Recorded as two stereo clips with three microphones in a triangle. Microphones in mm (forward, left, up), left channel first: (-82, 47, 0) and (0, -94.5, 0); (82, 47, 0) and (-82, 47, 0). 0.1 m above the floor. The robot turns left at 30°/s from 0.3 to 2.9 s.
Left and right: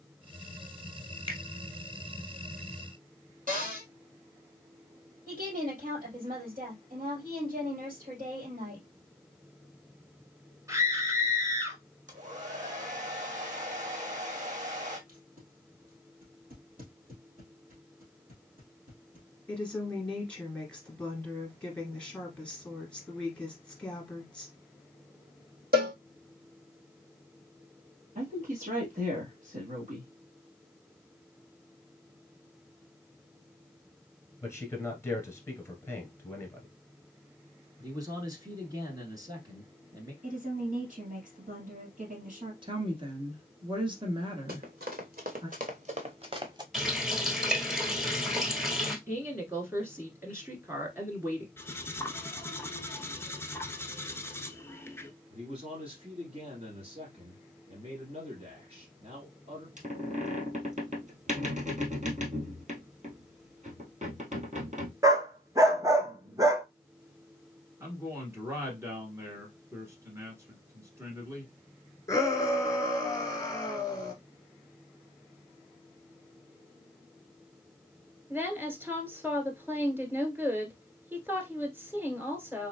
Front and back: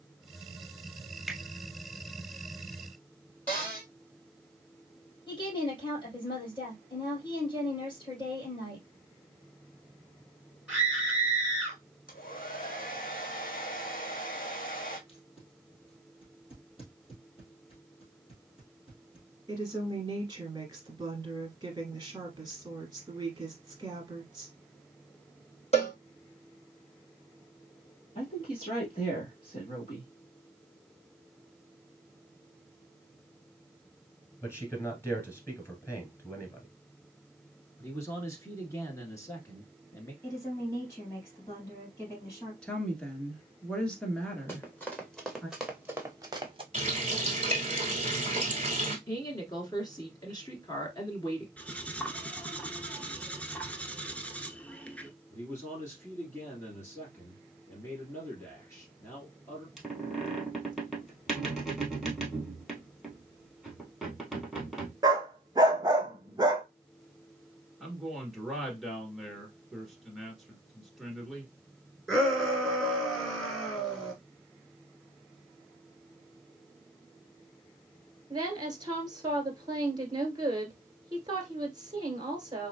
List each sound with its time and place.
1.3 s a finger snap: 90° left, 1.1 m
3.5 s a cupboard door: 75° right, 2 m
5.3 s a woman speaking: 55° right, 3 m
10.7 s a scream: 105° right, 1.9 m
12.1 s a hair dryer: 25° right, 1.0 m
15.1 s tape being pulled: 50° right, 2.5 m
19.5 s a woman speaking: 165° right, 1.7 m
25.7 s a cowbell: 45° right, 2 m
28.1 s a woman speaking: 40° right, 1.9 m
34.4 s a man speaking: 60° left, 1.5 m
37.8 s a man speaking: 40° right, 1.1 m
40.2 s a woman speaking: 70° right, 3 m
42.6 s a woman speaking: 75° right, 1.3 m
44.5 s running footsteps: 75° right, 1.7 m; by 46.6 s 125° right, 1.2 m
46.7 s a running tap: 150° right, 1.2 m
49.1 s a woman speaking: 10° right, 1.2 m
51.6 s cutlery clinking: 70° left, 0.7 m
55.3 s a man speaking: 65° right, 2 m
59.8 s a squeak: 90° right, 1.9 m
65.0 s a dog barking: 125° right, 0.6 m
67.8 s a man speaking: 95° right, 1.4 m
72.1 s a shout: 85° left, 1.7 m
78.3 s a woman speaking: 130° right, 1.4 m